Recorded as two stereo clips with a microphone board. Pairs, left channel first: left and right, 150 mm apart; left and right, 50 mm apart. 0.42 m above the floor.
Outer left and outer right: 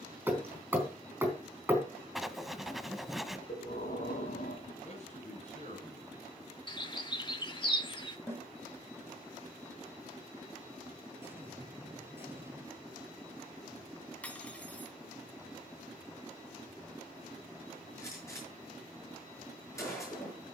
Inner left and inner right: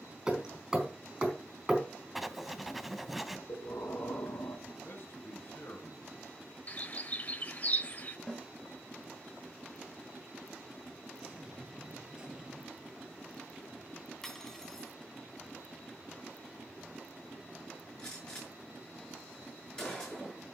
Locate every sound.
0.3 s hammering: 15° right (ahead or behind), 4 m
2.1 s writing: centre (ahead or behind), 0.5 m
3.5 s breathing: 75° left (ahead or behind), 1.5 m
4.8 s a man speaking: 50° left (ahead or behind), 3.5 m
6.7 s a bird: 35° left (ahead or behind), 0.9 m
8.3 s a snare drum: 15° left (ahead or behind), 7.5 m
11.2 s an explosion: 15° right (ahead or behind), 1.9 m
14.2 s cutlery clinking: 10° left (ahead or behind), 1.7 m
18.0 s a gunshot: 20° left (ahead or behind), 6.5 m